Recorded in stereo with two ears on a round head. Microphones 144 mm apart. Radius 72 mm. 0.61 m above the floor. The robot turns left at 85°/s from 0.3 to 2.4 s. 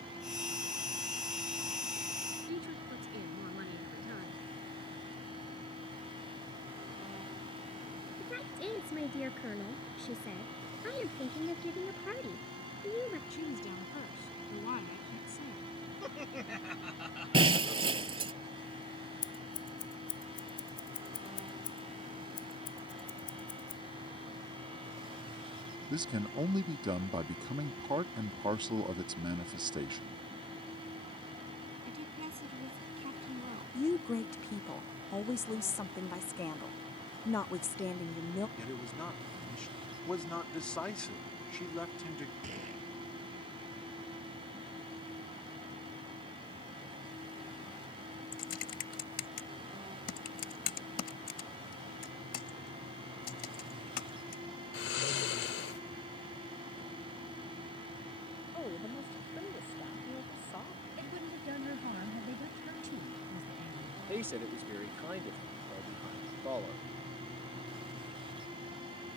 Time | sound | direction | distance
2.5 | a woman speaking | 75° right (ahead or behind) | ?
8.2 | a woman speaking | 5° left (ahead or behind) | ?
13.3 | a woman speaking | 45° left (ahead or behind) | ?
16.0 | laughter | 5° right (ahead or behind) | ?
17.3 | breaking glass | 35° right (ahead or behind) | ?
19.2 | scissors | 55° left (ahead or behind) | ?
25.9 | a man speaking | 30° right (ahead or behind) | ?
31.9 | a woman speaking | 40° right (ahead or behind) | ?
33.7 | a woman speaking | 15° left (ahead or behind) | ?
38.6 | a man speaking | 5° left (ahead or behind) | ?
42.4 | a gunshot | 50° right (ahead or behind) | ?
48.3 | typing on a keyboard | 60° left (ahead or behind) | ?
54.7 | snoring | 75° left (ahead or behind) | ?
58.5 | a woman speaking | 10° left (ahead or behind) | ?
61.0 | a woman speaking | 55° right (ahead or behind) | ?
64.1 | a man speaking | 15° right (ahead or behind) | ?